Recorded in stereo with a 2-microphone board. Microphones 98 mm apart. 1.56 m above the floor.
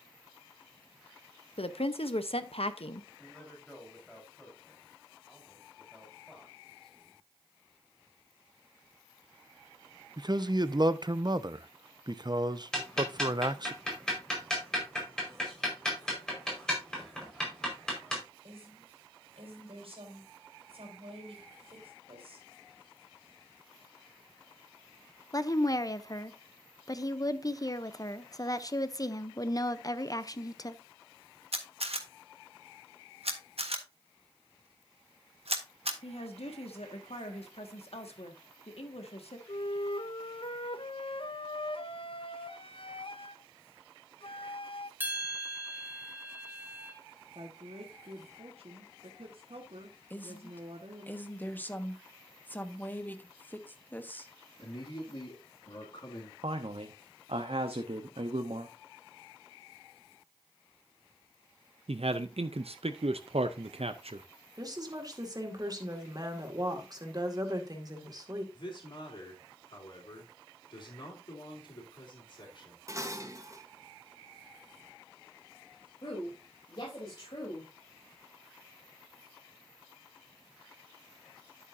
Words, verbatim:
So the princes were sent packing. We never go without protest, almost without thought. Because he had loved her mother, because, but for an accident. Isn't, isn't there some, some way we can fix this? Let him wary of her, but he would be here with her, so that she would see him, would know of every action he took. He has duties that require his presence elsewhere. The English are sick. By great good fortune, the cook's helper is no other. Isn't there some some way we can fix this? Immediately are coming. Finally, I hazarded a remark. He had an inconspicuous part in the capture. This is much the same person as the man that walks and does other things in his sleep. This matter, however, does not belong to the present section. True. Yes, it is true.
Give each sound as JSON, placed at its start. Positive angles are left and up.
{"t": 1.6, "sound": "a woman speaking", "side_deg": 75, "distance_m": 0.9}
{"t": 3.2, "sound": "a man speaking", "side_deg": 5, "distance_m": 4.5}
{"t": 10.2, "sound": "a man speaking", "side_deg": -45, "distance_m": 0.5}
{"t": 12.7, "sound": "ticking", "side_deg": 5, "distance_m": 4.5}
{"t": 18.4, "sound": "a woman speaking", "side_deg": -70, "distance_m": 4.5}
{"t": 25.3, "sound": "a woman speaking", "side_deg": 40, "distance_m": 0.7}
{"t": 31.5, "sound": "a camera shutter", "side_deg": -80, "distance_m": 1.2}
{"t": 36.0, "sound": "a woman speaking", "side_deg": 80, "distance_m": 1.7}
{"t": 39.5, "sound": "a flute", "side_deg": 60, "distance_m": 0.7}
{"t": 45.0, "sound": "a bell", "side_deg": -20, "distance_m": 1.9}
{"t": 47.4, "sound": "a woman speaking", "side_deg": -80, "distance_m": 1.4}
{"t": 50.1, "sound": "a woman speaking", "side_deg": 15, "distance_m": 1.0}
{"t": 54.6, "sound": "a man speaking", "side_deg": 55, "distance_m": 2.5}
{"t": 56.4, "sound": "a woman speaking", "side_deg": -75, "distance_m": 1.0}
{"t": 61.9, "sound": "a man speaking", "side_deg": -80, "distance_m": 0.5}
{"t": 64.6, "sound": "a woman speaking", "side_deg": -40, "distance_m": 2.0}
{"t": 68.5, "sound": "a man speaking", "side_deg": 55, "distance_m": 3.5}
{"t": 72.9, "sound": "dishes clattering", "side_deg": -30, "distance_m": 1.0}
{"t": 76.0, "sound": "a woman speaking", "side_deg": 45, "distance_m": 3.5}